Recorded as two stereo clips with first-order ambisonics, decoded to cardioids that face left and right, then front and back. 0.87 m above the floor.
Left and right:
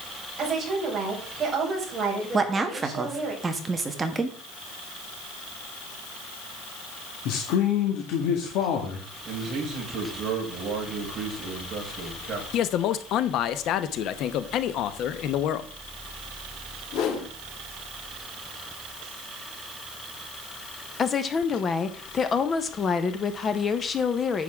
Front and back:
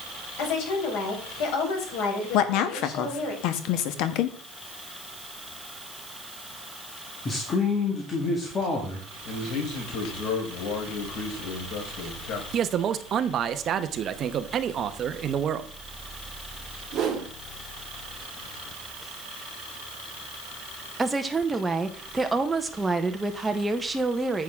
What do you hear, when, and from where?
0.4 s a woman speaking: 20° right, 4.5 m
2.3 s a woman speaking: 15° right, 1.3 m
7.2 s a man speaking: 65° left, 1.7 m
9.2 s a man speaking: 25° right, 5 m
12.5 s a man speaking: 125° left, 0.9 m
16.9 s a whoosh: 120° left, 3.5 m
21.0 s a woman speaking: 110° left, 0.8 m